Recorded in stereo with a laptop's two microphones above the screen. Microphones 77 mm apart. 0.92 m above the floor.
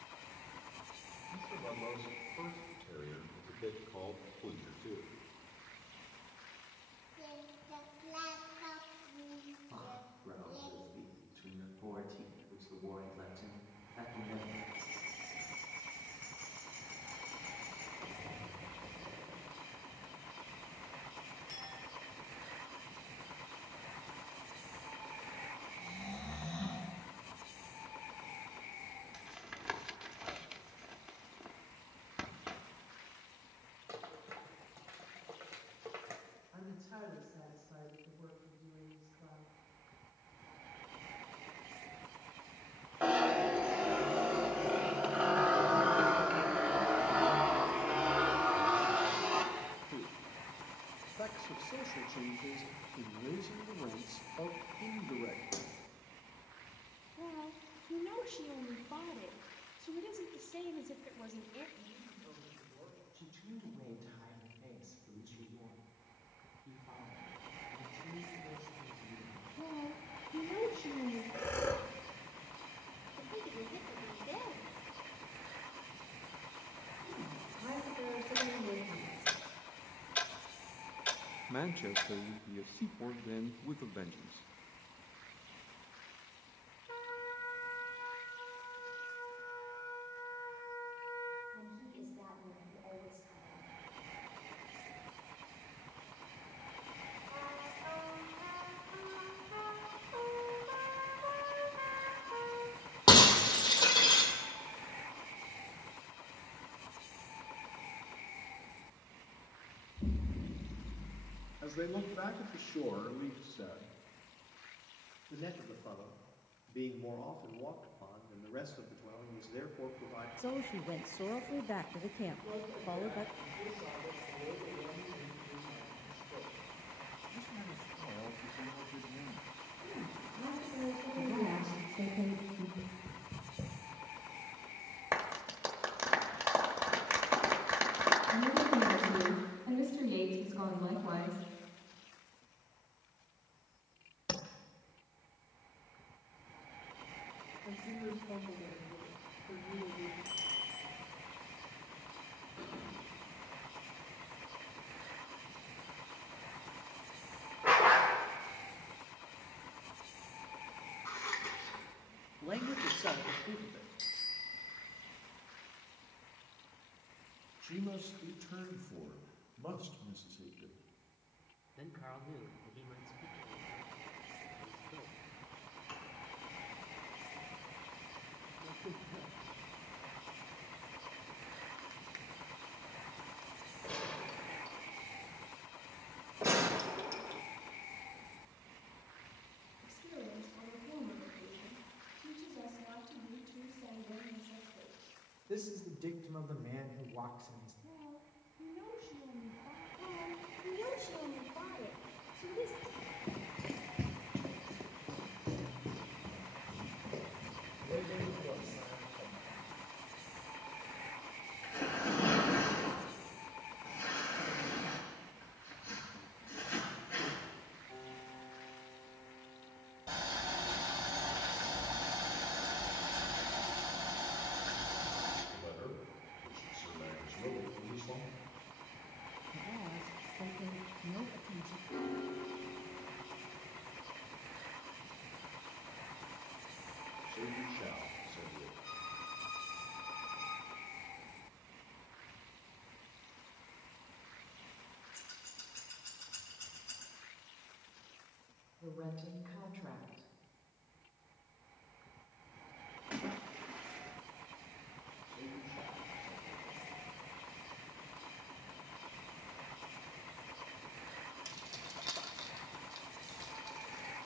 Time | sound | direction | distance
1.3 | a man speaking | 15° left (ahead or behind) | 3.5 m
7.2 | singing | 20° right (ahead or behind) | 3 m
9.7 | a man speaking | 35° right (ahead or behind) | 9.5 m
14.5 | cutlery clinking | 25° right (ahead or behind) | 6 m
18.0 | a squeak | 55° right (ahead or behind) | 0.7 m
21.5 | a clink | 45° right (ahead or behind) | 5 m
25.7 | snoring | 15° left (ahead or behind) | 4.5 m
29.1 | tapping | 10° right (ahead or behind) | 0.7 m
33.9 | a rattle | 40° right (ahead or behind) | 2.0 m
36.5 | a woman speaking | 65° right (ahead or behind) | 3.5 m
43.0 | a zipper | 20° right (ahead or behind) | 0.7 m
49.9 | a man speaking | 60° left (ahead or behind) | 1.0 m
55.5 | a whoosh | 50° left (ahead or behind) | 1.8 m
57.2 | a woman speaking | 10° left (ahead or behind) | 1.9 m
61.8 | a man speaking | 80° right | 4 m
63.1 | a woman speaking | 40° right (ahead or behind) | 9.5 m
69.6 | a woman speaking | 45° left (ahead or behind) | 1.2 m
71.3 | breathing | 30° left (ahead or behind) | 0.8 m
73.2 | a woman speaking | 30° left (ahead or behind) | 2.5 m
77.0 | a woman speaking | 70° right (ahead or behind) | 3.5 m
78.3 | ticking | 20° left (ahead or behind) | 1.0 m
81.5 | a man speaking | 25° left (ahead or behind) | 0.5 m
86.9 | a trumpet | 70° left (ahead or behind) | 3 m
91.5 | a woman speaking | 25° right (ahead or behind) | 8 m
97.3 | a trumpet | 85° right | 2 m
103.1 | breaking glass | 65° left (ahead or behind) | 2.5 m
110.0 | an explosion | 60° left (ahead or behind) | 0.7 m
111.6 | a man speaking | 55° left (ahead or behind) | 1.7 m
115.3 | a man speaking | 65° left (ahead or behind) | 1.5 m
120.4 | a woman speaking | 30° left (ahead or behind) | 0.5 m
122.2 | a woman speaking | 75° right (ahead or behind) | 3.5 m
127.3 | a man speaking | 40° left (ahead or behind) | 0.9 m
129.8 | a woman speaking | 60° right (ahead or behind) | 3.5 m
131.2 | a woman speaking | 70° right (ahead or behind) | 1.9 m
132.8 | knocking | centre (ahead or behind) | 0.8 m
135.1 | a clap | 35° right (ahead or behind) | 1.1 m
138.3 | a woman speaking | 75° right (ahead or behind) | 6.5 m
144.3 | tapping | 85° left | 1.0 m
147.7 | a woman speaking | 60° left (ahead or behind) | 2.5 m
150.2 | a bicycle bell | 70° right (ahead or behind) | 2.5 m
152.6 | a thud | 30° right (ahead or behind) | 9.5 m
157.6 | a dog barking | 25° right (ahead or behind) | 5.5 m
161.1 | scissors | 35° left (ahead or behind) | 3 m
162.4 | a man speaking | 15° right (ahead or behind) | 1.8 m
164.0 | a bicycle bell | 85° left | 3 m
167.6 | a man speaking | 35° right (ahead or behind) | 1.4 m
171.8 | a man speaking | 5° left (ahead or behind) | 2.5 m
175.9 | dishes clattering | 10° left (ahead or behind) | 6 m
178.6 | a crack | 60° right (ahead or behind) | 1.1 m
183.8 | a gunshot | 15° left (ahead or behind) | 1.4 m
186.4 | a gunshot | 35° right (ahead or behind) | 0.9 m
189.8 | a woman speaking | 65° right (ahead or behind) | 4 m
195.5 | a man speaking | 65° right (ahead or behind) | 1.9 m
197.8 | a woman speaking | 40° right (ahead or behind) | 1.7 m
200.0 | a woman speaking | 35° left (ahead or behind) | 3.5 m
202.8 | running footsteps | 45° left (ahead or behind) | 1.2 m
207.8 | a man speaking | 35° right (ahead or behind) | 3.5 m
211.6 | tearing paper | 25° left (ahead or behind) | 9 m
217.9 | a piano | 15° left (ahead or behind) | 7.5 m
220.1 | boiling | 80° right | 4.5 m
225.5 | a man speaking | 65° left (ahead or behind) | 5 m
229.5 | a woman speaking | 30° right (ahead or behind) | 0.8 m
231.9 | a piano | 60° left (ahead or behind) | 0.8 m
237.2 | a man speaking | 80° right | 2.0 m
238.8 | a violin | 55° left (ahead or behind) | 6.5 m
245.1 | scissors | 30° left (ahead or behind) | 7 m
248.8 | a woman speaking | 15° right (ahead or behind) | 7.5 m
253.1 | a splash | 20° right (ahead or behind) | 0.6 m
255.3 | a man speaking | 60° right (ahead or behind) | 9 m
261.4 | keys jangling | 50° right (ahead or behind) | 1.4 m